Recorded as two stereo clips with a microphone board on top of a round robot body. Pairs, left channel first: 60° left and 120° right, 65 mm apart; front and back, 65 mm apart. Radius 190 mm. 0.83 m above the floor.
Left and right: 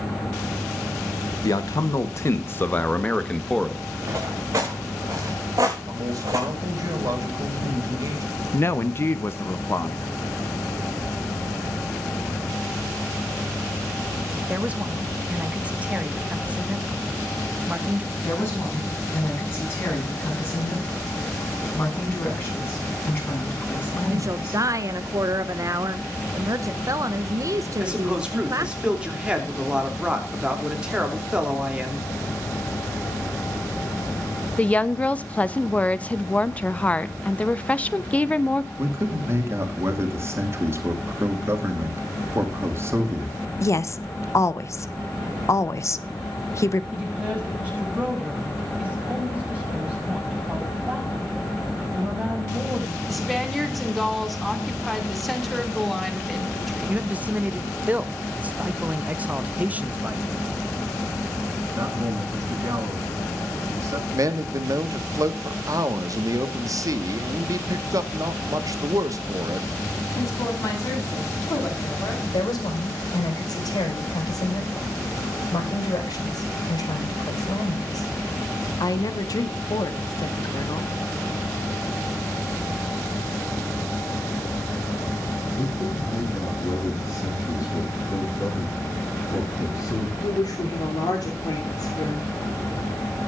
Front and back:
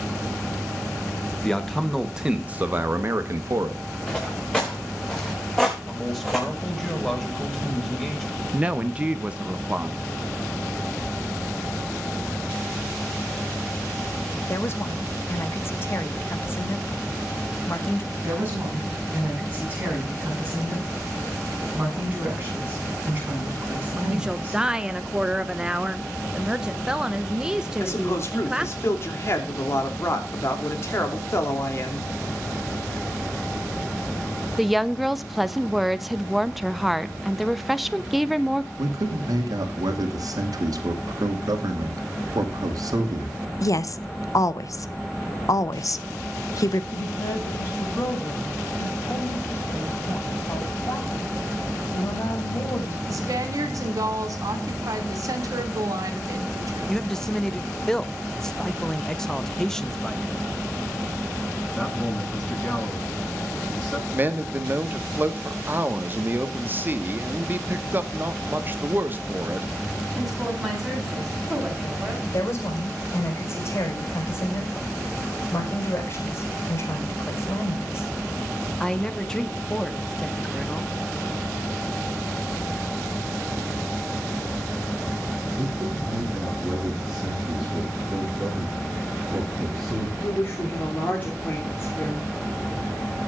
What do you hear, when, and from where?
1.4 s a man speaking: 80° left, 1.3 m; by 3.8 s 145° left, 1.6 m
4.1 s footsteps: 75° right, 5.5 m; by 6.5 s 90° right, 4 m
5.9 s a man speaking: 85° right, 5.5 m
8.5 s a woman speaking: 110° left, 0.8 m
14.4 s a woman speaking: 50° right, 1.6 m
18.1 s a woman speaking: 120° left, 7.5 m
24.1 s a woman speaking: 105° right, 0.9 m
27.8 s a man speaking: 45° right, 3 m
34.6 s a woman speaking: 95° left, 0.9 m
38.8 s a man speaking: 165° right, 2 m
43.6 s a woman speaking: 25° left, 1.0 m
46.9 s a woman speaking: 50° right, 6.5 m
53.1 s a woman speaking: 150° left, 2.5 m
56.9 s a man speaking: 75° right, 0.9 m
61.7 s a man speaking: 70° right, 7 m
64.1 s a man speaking: 125° right, 1.5 m
70.2 s a woman speaking: 95° left, 9.5 m
72.2 s a woman speaking: 50° left, 4.5 m
78.8 s a woman speaking: 80° left, 1.5 m
85.6 s a man speaking: 100° left, 9.5 m
90.2 s a woman speaking: 65° left, 3 m